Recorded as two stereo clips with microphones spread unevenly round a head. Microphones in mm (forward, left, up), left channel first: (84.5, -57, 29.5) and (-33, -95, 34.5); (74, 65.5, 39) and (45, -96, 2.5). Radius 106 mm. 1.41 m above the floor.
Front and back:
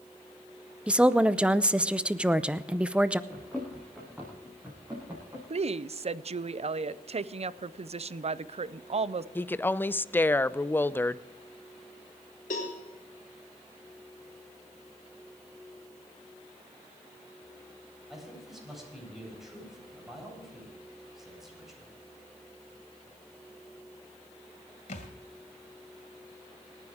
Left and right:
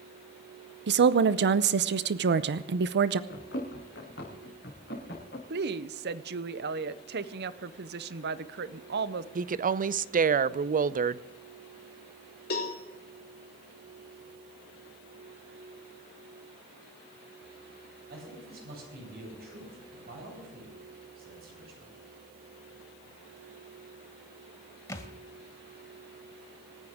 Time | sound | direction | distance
0.9 | a woman speaking | 80° right | 0.6 m
3.3 | running footsteps | 100° left | 4.5 m
5.5 | a woman speaking | 125° right | 0.7 m
9.3 | a woman speaking | 55° right | 0.6 m
12.5 | a cowbell | 60° left | 4 m
18.1 | a man speaking | 75° right | 9 m
24.9 | a thud | 25° left | 1.7 m